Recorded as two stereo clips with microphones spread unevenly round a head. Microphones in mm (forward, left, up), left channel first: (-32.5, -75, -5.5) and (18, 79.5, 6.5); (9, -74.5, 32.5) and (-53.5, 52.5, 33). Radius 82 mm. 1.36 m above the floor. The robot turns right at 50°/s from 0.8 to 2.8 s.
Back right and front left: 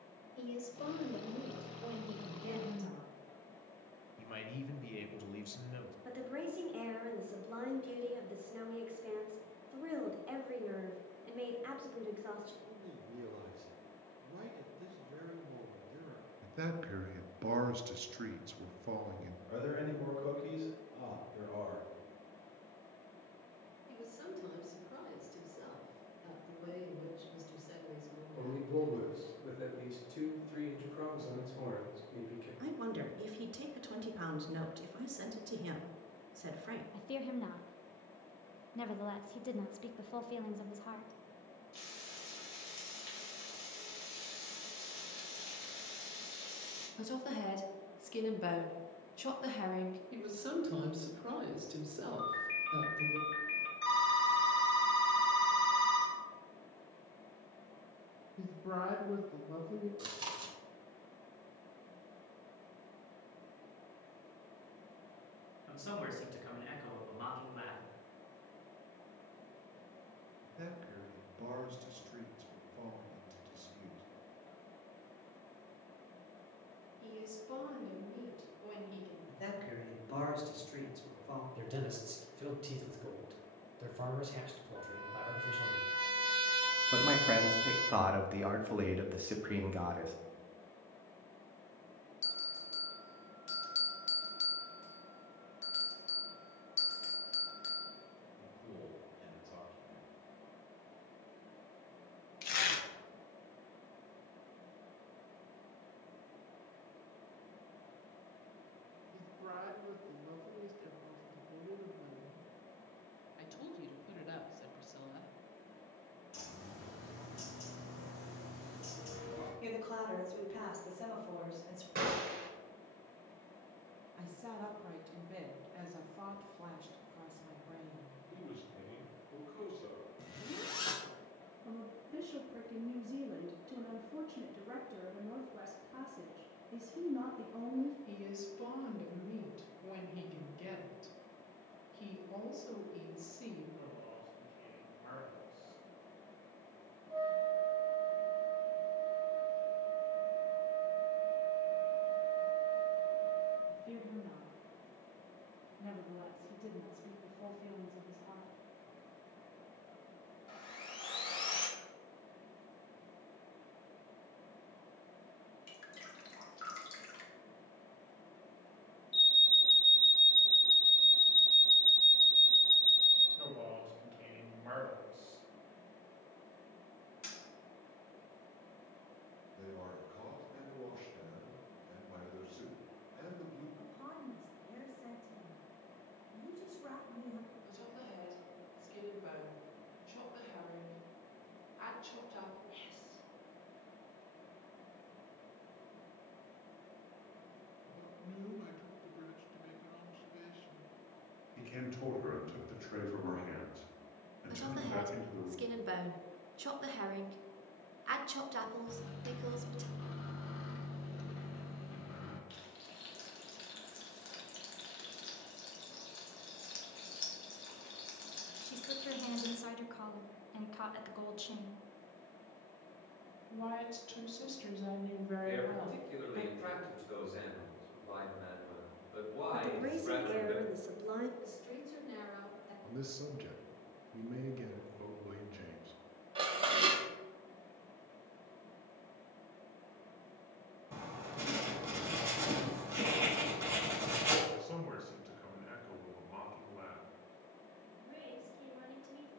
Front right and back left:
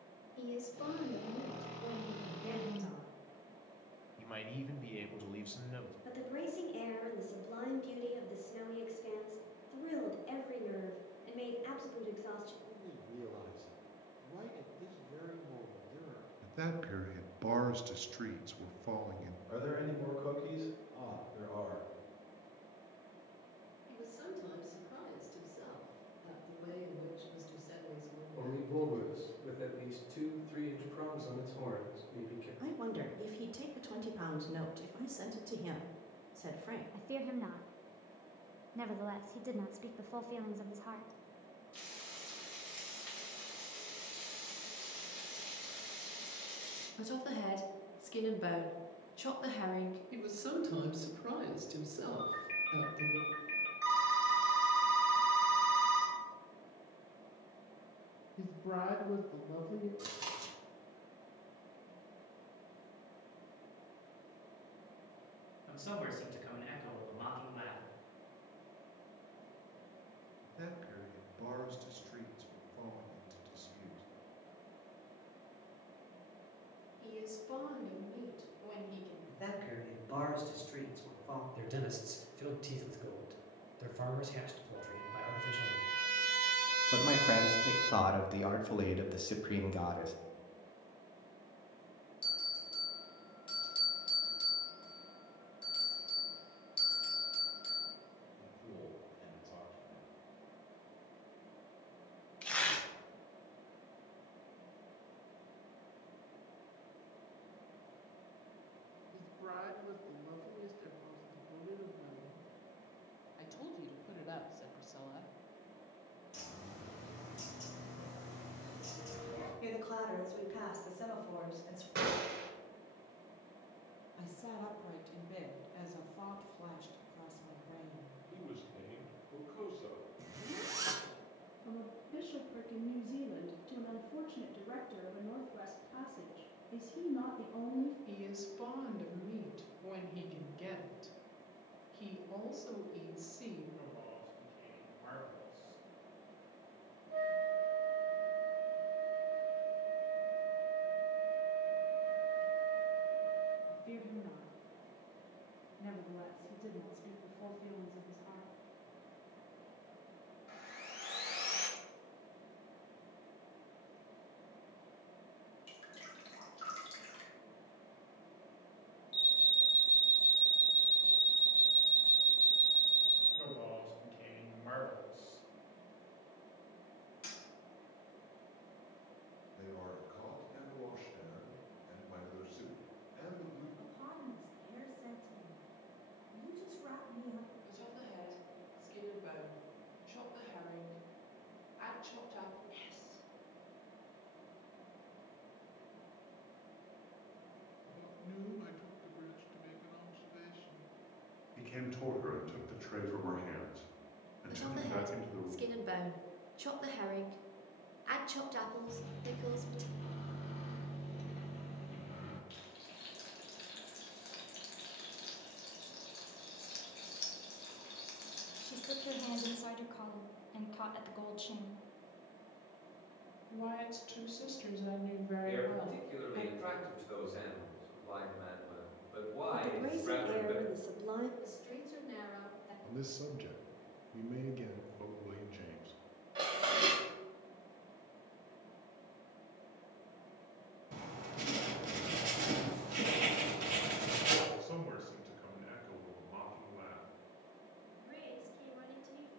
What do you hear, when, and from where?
0.4 s a woman speaking: 65° right, 0.8 m; by 2.9 s 35° left, 0.8 m
2.2 s a woman speaking: straight behind, 2.5 m; by 3.1 s 155° right, 2.5 m
4.2 s a man speaking: 145° right, 0.7 m
6.0 s a woman speaking: 10° right, 1.0 m
12.6 s a man speaking: 40° left, 0.6 m
16.4 s a man speaking: 105° left, 0.5 m
19.5 s a man speaking: 125° right, 2.5 m
23.9 s a woman speaking: 65° right, 2.5 m
28.4 s a man speaking: 105° right, 2.5 m
32.6 s a woman speaking: 40° left, 0.6 m
36.9 s a woman speaking: 170° right, 0.5 m
41.7 s frying: 145° right, 2.5 m
47.0 s a woman speaking: 60° right, 0.7 m
50.1 s a woman speaking: 135° left, 1.2 m
52.2 s a ringtone: 105° right, 1.5 m
53.8 s a phone ringing: 170° right, 1.8 m
58.4 s a woman speaking: 55° right, 0.6 m
60.0 s chewing: 75° left, 0.7 m
65.7 s a man speaking: 95° right, 2.5 m
70.4 s a man speaking: 120° left, 1.0 m
77.0 s a woman speaking: 90° right, 3 m
79.3 s a man speaking: 140° right, 2 m
81.5 s a man speaking: 130° left, 1.5 m
84.8 s a trumpet: 120° left, 0.6 m
86.9 s a man speaking: 10° right, 0.7 m
92.2 s a bell: 120° right, 1.4 m
98.4 s a man speaking: 125° right, 3 m
102.4 s tearing paper: 145° right, 0.6 m
109.1 s a woman speaking: 115° left, 0.7 m
113.4 s a woman speaking: 130° right, 0.7 m
116.3 s a bird: 105° right, 2 m
119.6 s a woman speaking: 55° right, 1.9 m
122.0 s a gunshot: 110° left, 0.9 m
124.2 s a woman speaking: 10° right, 0.6 m
128.3 s a man speaking: 105° right, 3 m
130.2 s a zipper: 175° right, 0.5 m
131.7 s a woman speaking: straight ahead, 1.7 m
138.1 s a woman speaking: 155° right, 1.6 m
143.7 s a man speaking: 120° right, 2.5 m
147.1 s a flute: 140° left, 0.7 m
153.7 s a woman speaking: 70° right, 1.7 m
160.5 s sawing: 45° right, 0.7 m
165.7 s dripping: 100° right, 1.3 m
169.1 s an alarm: 45° right, 1.6 m
173.4 s a man speaking: 10° right, 1.7 m
177.2 s a dropped coin: 75° right, 2 m
179.6 s a man speaking: 40° right, 1.2 m
183.8 s a woman speaking: 175° right, 1.6 m
187.7 s a woman speaking: 95° right, 2.5 m
192.7 s whispering: 50° right, 0.8 m
197.9 s a man speaking: 70° right, 0.8 m
201.6 s a man speaking: 150° right, 1.7 m
204.5 s a woman speaking: 80° left, 0.6 m
208.9 s a microwave: 110° right, 0.7 m
212.5 s frying: 85° right, 1.3 m
218.6 s a woman speaking: 120° right, 0.8 m
223.5 s a woman speaking: 85° right, 1.3 m
225.4 s a man speaking: 140° right, 3 m
229.5 s a woman speaking: 65° left, 0.6 m
231.4 s a woman speaking: 135° right, 3 m
232.8 s a man speaking: 95° left, 0.6 m
236.3 s dishes clattering: 80° left, 0.5 m
240.9 s writing: 140° left, 1.0 m
244.5 s a man speaking: 170° left, 1.4 m
248.0 s a woman speaking: 125° left, 1.0 m